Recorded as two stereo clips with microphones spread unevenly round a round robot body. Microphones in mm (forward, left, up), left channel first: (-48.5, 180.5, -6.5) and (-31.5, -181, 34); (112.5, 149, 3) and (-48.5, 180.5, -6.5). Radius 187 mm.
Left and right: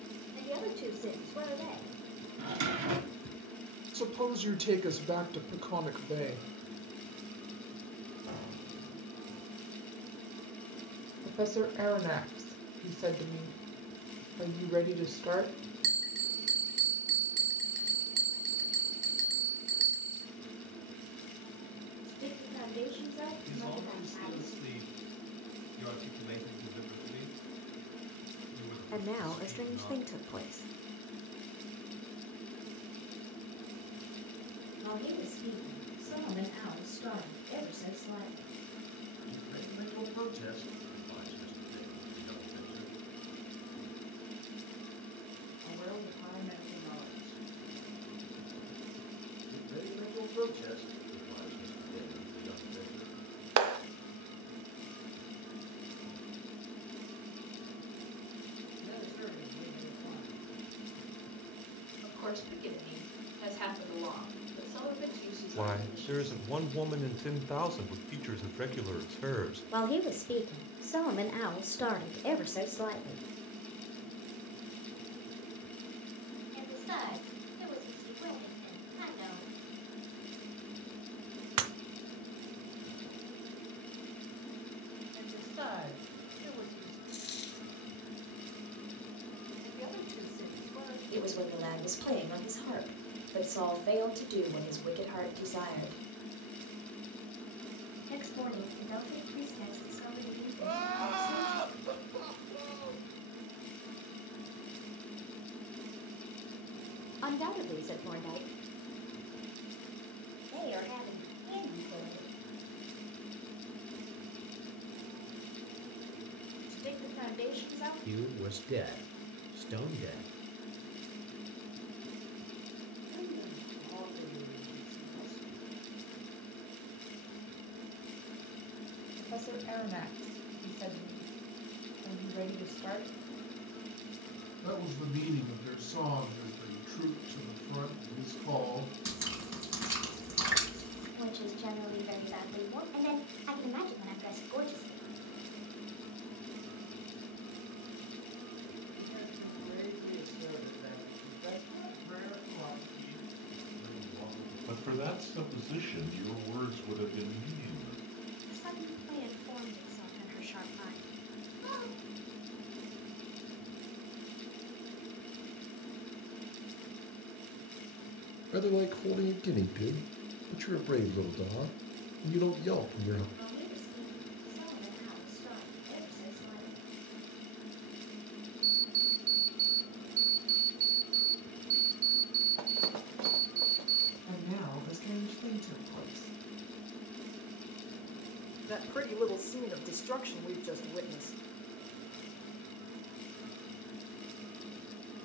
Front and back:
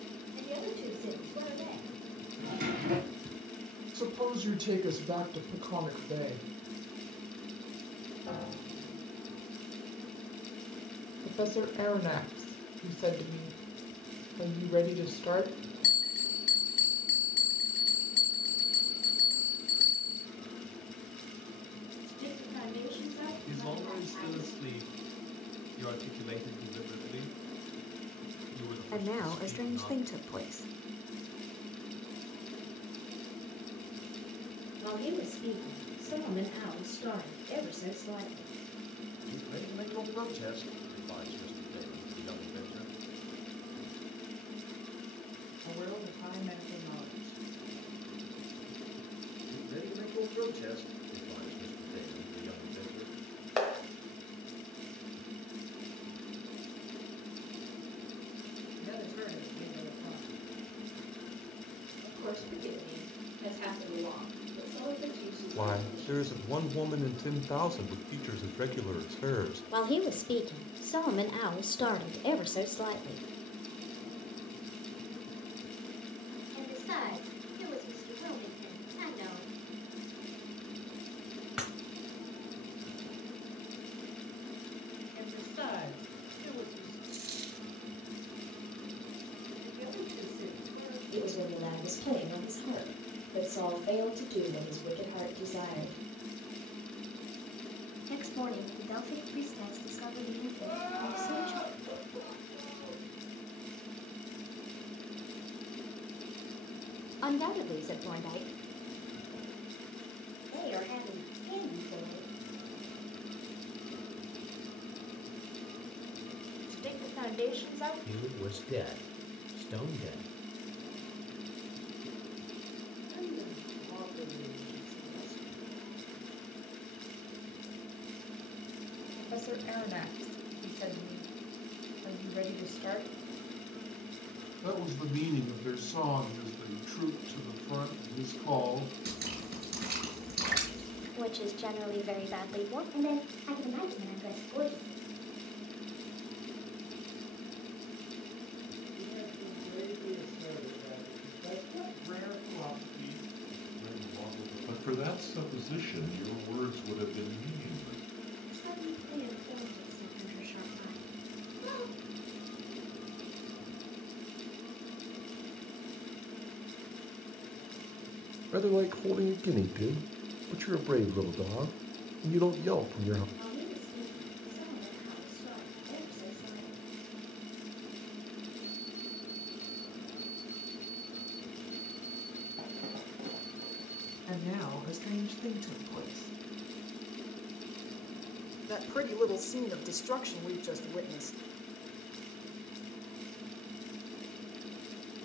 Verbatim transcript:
And the other two cities, what are they? Suppose you take us back to Peconic Bay. Professor Aronnax, he said to me, are you ready to start? His always still asleep. He articulated deliberately. And now a strange thing took place. While he was speaking, Solomon Owl started ever so slightly. You may make your protest, advised Mister Dale, the young inventor. A world of high medical knowledge. You may make your protest, advised Mister Dale, the young inventor. Of course, bigamy has happened along, but some of its uses. Why, there isn't one woman in ten thousand with features as regular as hers. While he was speaking, Solomon Owl started ever so slightly. And besides, here was Mister Wilmington, I know. And besides, here was Mister And the other two cities, what are they? It was when the lad was playing on his harp, but Saul failed to do what his wicked heart desired. Next morning, the Delphic priestess discovered the infant and searched. Undoubtedly, said Thorndyke. They are having candy today. To dig the foundations out? Hugh was dead. Stone dead. Professor Aronnax, he said to me, are you ready to start? That was the meaning of their song as they trooped to the front of his call. Which is generally very badly worn. And then I can imagine that I'm dressed gorgeously. He has been gravely asserted that you possess what rare philosophy. But for that supposition, your words would have been meaningless. A sudden plan formed itself in her sharp mind. Rather like holding a guinea pig, but you're a brave little dog, and you don't yelp when you're out. While he was speaking, Solomon Owl started ever so slightly. And now a strange thing took place. That pretty little scene of destruction we've just witnessed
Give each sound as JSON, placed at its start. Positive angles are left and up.
{"t": 0.3, "sound": "a woman speaking", "azimuth_deg": -170, "distance_m": 1.4}
{"t": 2.4, "sound": "a drawer", "azimuth_deg": -135, "distance_m": 1.5}
{"t": 3.9, "sound": "a woman speaking", "azimuth_deg": -160, "distance_m": 1.0}
{"t": 8.3, "sound": "a piano", "azimuth_deg": 20, "distance_m": 5.5}
{"t": 11.2, "sound": "a woman speaking", "azimuth_deg": -5, "distance_m": 1.0}
{"t": 15.8, "sound": "a bell", "azimuth_deg": -45, "distance_m": 1.7}
{"t": 22.1, "sound": "a woman speaking", "azimuth_deg": 25, "distance_m": 5.5}
{"t": 23.5, "sound": "a man speaking", "azimuth_deg": 30, "distance_m": 3.5}
{"t": 28.9, "sound": "a woman speaking", "azimuth_deg": 40, "distance_m": 0.8}
{"t": 34.8, "sound": "a woman speaking", "azimuth_deg": 35, "distance_m": 5.0}
{"t": 39.3, "sound": "a man speaking", "azimuth_deg": 50, "distance_m": 2.0}
{"t": 45.6, "sound": "a woman speaking", "azimuth_deg": 10, "distance_m": 3.5}
{"t": 49.5, "sound": "a man speaking", "azimuth_deg": 10, "distance_m": 4.0}
{"t": 53.6, "sound": "a clap", "azimuth_deg": -100, "distance_m": 0.8}
{"t": 58.8, "sound": "a man speaking", "azimuth_deg": 15, "distance_m": 4.5}
{"t": 62.0, "sound": "a woman speaking", "azimuth_deg": -125, "distance_m": 3.5}
{"t": 65.5, "sound": "a man speaking", "azimuth_deg": 20, "distance_m": 0.8}
{"t": 69.7, "sound": "a woman speaking", "azimuth_deg": 25, "distance_m": 0.9}
{"t": 76.5, "sound": "a woman speaking", "azimuth_deg": -10, "distance_m": 3.0}
{"t": 81.6, "sound": "breaking glass", "azimuth_deg": -105, "distance_m": 0.7}
{"t": 85.2, "sound": "a woman speaking", "azimuth_deg": -5, "distance_m": 1.4}
{"t": 87.1, "sound": "a dropped coin", "azimuth_deg": 155, "distance_m": 1.2}
{"t": 89.6, "sound": "a woman speaking", "azimuth_deg": 175, "distance_m": 2.0}
{"t": 91.1, "sound": "a woman speaking", "azimuth_deg": -60, "distance_m": 1.8}
{"t": 98.1, "sound": "a woman speaking", "azimuth_deg": 30, "distance_m": 3.0}
{"t": 100.6, "sound": "crying", "azimuth_deg": -90, "distance_m": 0.9}
{"t": 107.2, "sound": "a woman speaking", "azimuth_deg": 35, "distance_m": 0.8}
{"t": 110.5, "sound": "a woman speaking", "azimuth_deg": -5, "distance_m": 2.5}
{"t": 116.7, "sound": "a woman speaking", "azimuth_deg": 70, "distance_m": 1.4}
{"t": 118.0, "sound": "a man speaking", "azimuth_deg": -100, "distance_m": 0.9}
{"t": 123.1, "sound": "a woman speaking", "azimuth_deg": 15, "distance_m": 5.5}
{"t": 129.2, "sound": "a woman speaking", "azimuth_deg": 15, "distance_m": 1.9}
{"t": 134.6, "sound": "a man speaking", "azimuth_deg": 30, "distance_m": 2.5}
{"t": 139.1, "sound": "dripping", "azimuth_deg": -170, "distance_m": 3.0}
{"t": 141.2, "sound": "a woman speaking", "azimuth_deg": 80, "distance_m": 1.6}
{"t": 142.9, "sound": "a woman speaking", "azimuth_deg": -115, "distance_m": 1.6}
{"t": 149.0, "sound": "a man speaking", "azimuth_deg": -80, "distance_m": 1.7}
{"t": 151.7, "sound": "a man speaking", "azimuth_deg": 45, "distance_m": 4.0}
{"t": 154.7, "sound": "a man speaking", "azimuth_deg": -15, "distance_m": 2.0}
{"t": 158.5, "sound": "a woman speaking", "azimuth_deg": 180, "distance_m": 2.5}
{"t": 161.6, "sound": "a squeak", "azimuth_deg": 40, "distance_m": 3.5}
{"t": 168.5, "sound": "a man speaking", "azimuth_deg": 110, "distance_m": 0.9}
{"t": 173.3, "sound": "a woman speaking", "azimuth_deg": -30, "distance_m": 2.0}
{"t": 178.6, "sound": "an alarm clock", "azimuth_deg": -135, "distance_m": 0.6}
{"t": 184.3, "sound": "a woman speaking", "azimuth_deg": 20, "distance_m": 3.0}
{"t": 188.7, "sound": "a woman speaking", "azimuth_deg": 35, "distance_m": 0.8}